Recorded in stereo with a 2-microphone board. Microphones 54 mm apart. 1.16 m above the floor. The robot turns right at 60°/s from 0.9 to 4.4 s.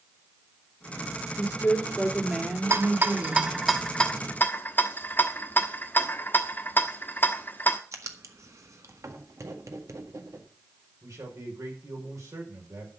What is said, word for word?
He stood like a man in a dream. We shall be a great deal more certain of that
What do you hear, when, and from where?
1.4 s a woman speaking: 115° left, 3 m; by 3.5 s 110° right, 3 m
2.7 s a rattle: 55° right (ahead or behind), 1.1 m; by 7.8 s 35° left (ahead or behind), 1.1 m
7.9 s writing: 75° right (ahead or behind), 1.6 m
11.0 s a man speaking: 80° right, 5.5 m